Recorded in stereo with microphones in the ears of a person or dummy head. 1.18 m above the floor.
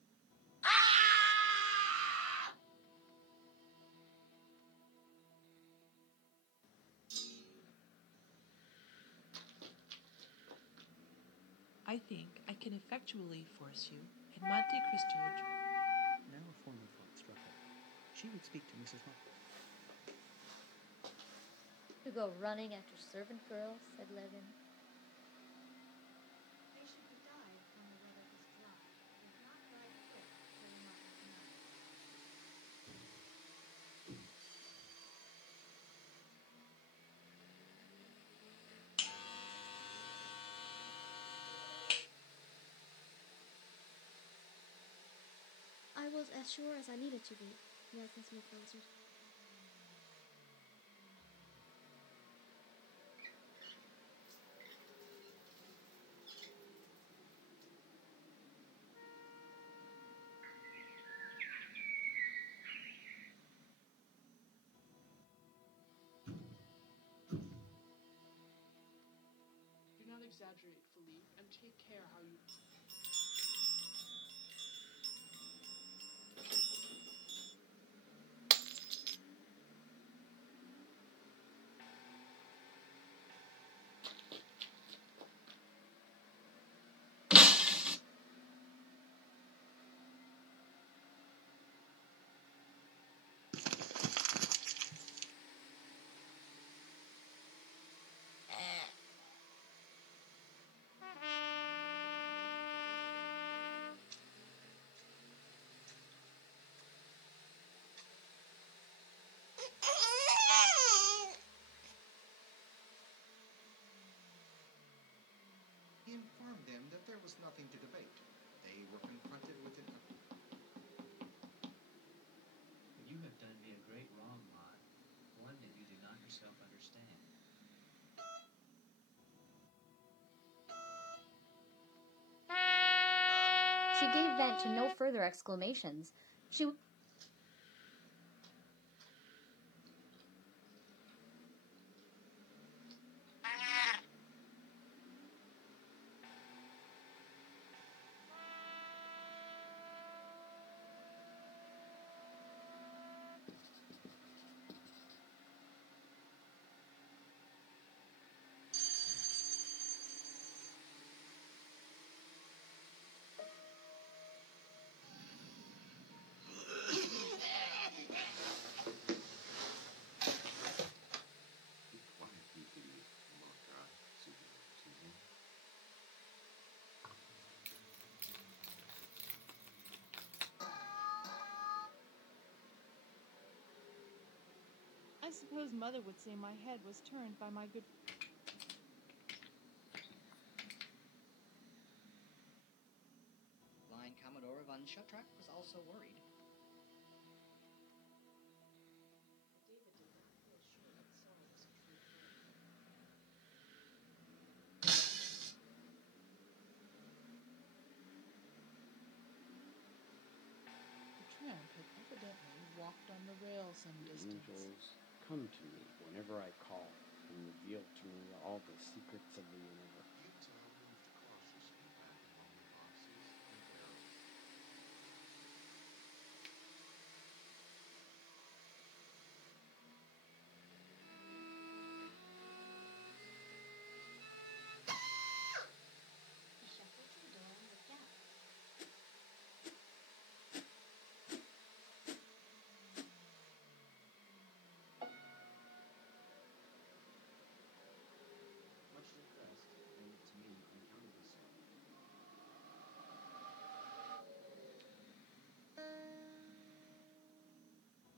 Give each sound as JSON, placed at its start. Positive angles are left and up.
{"t": 0.6, "sound": "a scream", "side_deg": 10, "distance_m": 0.5}
{"t": 7.1, "sound": "a clunk", "side_deg": -75, "distance_m": 5.5}
{"t": 9.3, "sound": "running footsteps", "side_deg": -70, "distance_m": 3.5}
{"t": 11.8, "sound": "a woman speaking", "side_deg": 75, "distance_m": 0.8}
{"t": 14.4, "sound": "a flute", "side_deg": 15, "distance_m": 1.0}
{"t": 16.3, "sound": "a man speaking", "side_deg": -45, "distance_m": 0.7}
{"t": 19.3, "sound": "footsteps", "side_deg": -50, "distance_m": 4.0}
{"t": 22.1, "sound": "a woman speaking", "side_deg": 0, "distance_m": 1.0}
{"t": 26.7, "sound": "a woman speaking", "side_deg": -60, "distance_m": 4.0}
{"t": 32.9, "sound": "a thud", "side_deg": -45, "distance_m": 1.5}
{"t": 34.4, "sound": "a bell", "side_deg": -40, "distance_m": 4.5}
{"t": 39.0, "sound": "a buzzer", "side_deg": 25, "distance_m": 1.2}
{"t": 46.0, "sound": "a woman speaking", "side_deg": 50, "distance_m": 0.6}
{"t": 51.2, "sound": "breathing", "side_deg": -50, "distance_m": 3.0}
{"t": 53.2, "sound": "a squeak", "side_deg": -20, "distance_m": 3.5}
{"t": 58.9, "sound": "a flute", "side_deg": 80, "distance_m": 2.5}
{"t": 60.4, "sound": "a bird", "side_deg": -55, "distance_m": 1.2}
{"t": 66.3, "sound": "a thud", "side_deg": -80, "distance_m": 4.5}
{"t": 70.0, "sound": "a woman speaking", "side_deg": 25, "distance_m": 2.5}
{"t": 72.5, "sound": "a chime", "side_deg": -35, "distance_m": 3.5}
{"t": 78.5, "sound": "breaking glass", "side_deg": -55, "distance_m": 0.7}
{"t": 84.0, "sound": "running footsteps", "side_deg": -25, "distance_m": 2.5}
{"t": 87.3, "sound": "breaking glass", "side_deg": -5, "distance_m": 1.1}
{"t": 93.5, "sound": "crumpling", "side_deg": -80, "distance_m": 0.5}
{"t": 98.5, "sound": "a squeak", "side_deg": 30, "distance_m": 0.6}
{"t": 101.0, "sound": "a trumpet", "side_deg": 55, "distance_m": 0.5}
{"t": 104.1, "sound": "a splash", "side_deg": -55, "distance_m": 6.0}
{"t": 109.6, "sound": "a baby crying", "side_deg": -45, "distance_m": 0.8}
{"t": 116.1, "sound": "a man speaking", "side_deg": -75, "distance_m": 2.0}
{"t": 119.0, "sound": "tapping", "side_deg": -40, "distance_m": 2.5}
{"t": 123.0, "sound": "a man speaking", "side_deg": -60, "distance_m": 6.0}
{"t": 128.2, "sound": "a doorbell", "side_deg": -65, "distance_m": 5.0}
{"t": 132.5, "sound": "a trumpet", "side_deg": 10, "distance_m": 0.5}
{"t": 133.9, "sound": "a woman speaking", "side_deg": -20, "distance_m": 0.6}
{"t": 136.8, "sound": "footsteps", "side_deg": -75, "distance_m": 4.0}
{"t": 143.4, "sound": "a cat meowing", "side_deg": 50, "distance_m": 0.6}
{"t": 148.3, "sound": "a trumpet", "side_deg": -30, "distance_m": 0.9}
{"t": 153.5, "sound": "writing", "side_deg": 15, "distance_m": 0.9}
{"t": 158.7, "sound": "a bell", "side_deg": -50, "distance_m": 0.6}
{"t": 163.4, "sound": "a piano", "side_deg": 80, "distance_m": 3.0}
{"t": 165.0, "sound": "a cough", "side_deg": -80, "distance_m": 1.7}
{"t": 168.1, "sound": "footsteps", "side_deg": -40, "distance_m": 2.5}
{"t": 170.2, "sound": "a rattle", "side_deg": -50, "distance_m": 2.5}
{"t": 171.9, "sound": "a man speaking", "side_deg": -55, "distance_m": 2.5}
{"t": 177.0, "sound": "keys jangling", "side_deg": -10, "distance_m": 1.6}
{"t": 180.6, "sound": "an alarm", "side_deg": 25, "distance_m": 1.6}
{"t": 185.2, "sound": "a woman speaking", "side_deg": -35, "distance_m": 0.5}
{"t": 188.0, "sound": "a pop", "side_deg": 65, "distance_m": 1.6}
{"t": 193.9, "sound": "a man speaking", "side_deg": 45, "distance_m": 1.2}
{"t": 199.5, "sound": "a woman speaking", "side_deg": -65, "distance_m": 5.0}
{"t": 204.8, "sound": "breaking glass", "side_deg": -75, "distance_m": 3.0}
{"t": 211.2, "sound": "a woman speaking", "side_deg": -25, "distance_m": 0.7}
{"t": 214.0, "sound": "a man speaking", "side_deg": 5, "distance_m": 0.6}
{"t": 220.1, "sound": "a man speaking", "side_deg": -65, "distance_m": 5.0}
{"t": 226.4, "sound": "a finger snap", "side_deg": -5, "distance_m": 2.0}
{"t": 231.0, "sound": "a violin", "side_deg": -70, "distance_m": 5.5}
{"t": 234.9, "sound": "a drill", "side_deg": -55, "distance_m": 6.0}
{"t": 236.6, "sound": "a woman speaking", "side_deg": -35, "distance_m": 4.0}
{"t": 238.8, "sound": "a whoosh", "side_deg": 40, "distance_m": 0.7}
{"t": 245.0, "sound": "a piano", "side_deg": -25, "distance_m": 2.0}
{"t": 248.9, "sound": "a man speaking", "side_deg": -70, "distance_m": 3.0}
{"t": 251.9, "sound": "a whoosh", "side_deg": -50, "distance_m": 1.8}
{"t": 255.8, "sound": "a guitar", "side_deg": -20, "distance_m": 1.4}